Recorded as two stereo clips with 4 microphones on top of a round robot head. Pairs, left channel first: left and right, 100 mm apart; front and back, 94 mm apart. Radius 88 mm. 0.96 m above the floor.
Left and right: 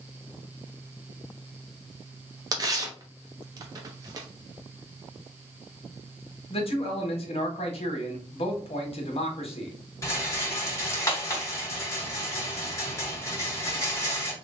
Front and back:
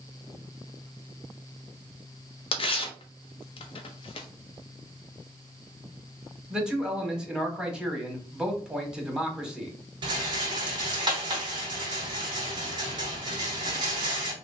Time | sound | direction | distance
2.5 | tearing paper | 30° right | 0.6 m
6.5 | a man speaking | 100° left | 1.5 m
10.0 | a rattle | 145° left | 0.9 m